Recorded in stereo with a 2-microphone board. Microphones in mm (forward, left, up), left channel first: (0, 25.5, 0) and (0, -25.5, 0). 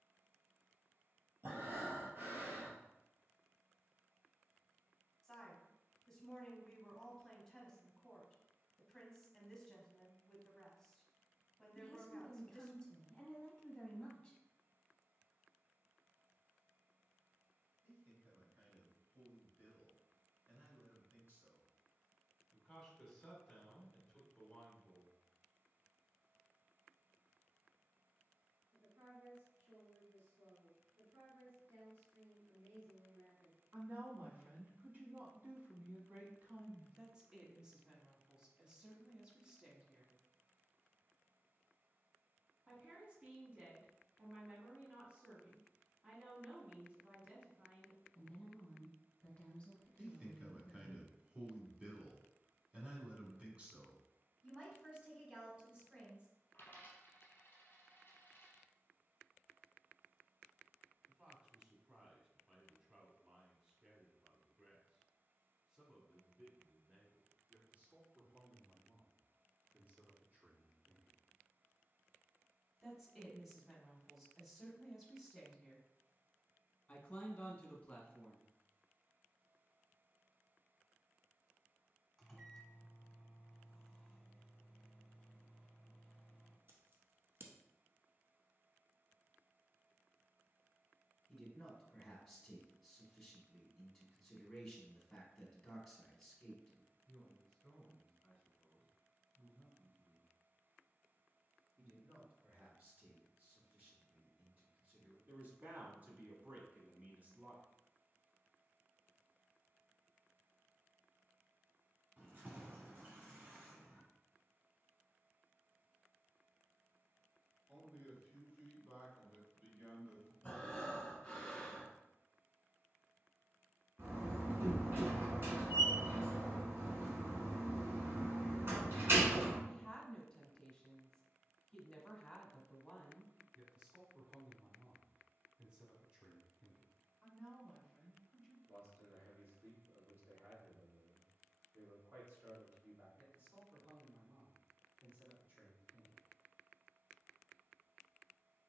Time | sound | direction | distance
1.4 | breathing | 50° right (ahead or behind) | 1.0 m
5.2 | a woman speaking | 5° left (ahead or behind) | 1.3 m
11.8 | a woman speaking | 20° left (ahead or behind) | 1.1 m
17.8 | a man speaking | 40° right (ahead or behind) | 1.9 m
22.5 | a man speaking | 5° left (ahead or behind) | 1.2 m
28.7 | a woman speaking | 45° right (ahead or behind) | 1.8 m
33.7 | a woman speaking | 40° right (ahead or behind) | 1.3 m
37.0 | a woman speaking | 15° right (ahead or behind) | 1.1 m
42.7 | a woman speaking | 25° right (ahead or behind) | 1.7 m
48.1 | a woman speaking | 25° left (ahead or behind) | 1.4 m
50.0 | a man speaking | 25° right (ahead or behind) | 1.2 m
54.4 | a woman speaking | 20° right (ahead or behind) | 1.5 m
56.5 | a dropped coin | 45° left (ahead or behind) | 1.1 m
61.1 | a man speaking | 15° right (ahead or behind) | 1.0 m
67.5 | a man speaking | 35° right (ahead or behind) | 1.8 m
72.8 | a woman speaking | centre (ahead or behind) | 1.4 m
76.9 | a man speaking | 25° left (ahead or behind) | 1.5 m
82.2 | a microwave | centre (ahead or behind) | 1.1 m
86.7 | scissors | 50° right (ahead or behind) | 0.7 m
91.3 | a man speaking | 5° left (ahead or behind) | 1.3 m
97.1 | a man speaking | 10° left (ahead or behind) | 2.0 m
101.8 | a man speaking | 35° right (ahead or behind) | 2 m
105.3 | a man speaking | 35° right (ahead or behind) | 1.2 m
112.2 | keys jangling | 40° right (ahead or behind) | 1.4 m
117.7 | a man speaking | 35° right (ahead or behind) | 1.9 m
120.4 | breathing | 25° left (ahead or behind) | 1.6 m
124.0 | a door slam | 55° right (ahead or behind) | 1.3 m
129.7 | a woman speaking | 15° left (ahead or behind) | 1.0 m
133.6 | a man speaking | 20° right (ahead or behind) | 1.1 m
137.2 | a woman speaking | 10° right (ahead or behind) | 1.3 m
138.7 | a man speaking | 50° right (ahead or behind) | 2.0 m
143.2 | a man speaking | 35° right (ahead or behind) | 1.7 m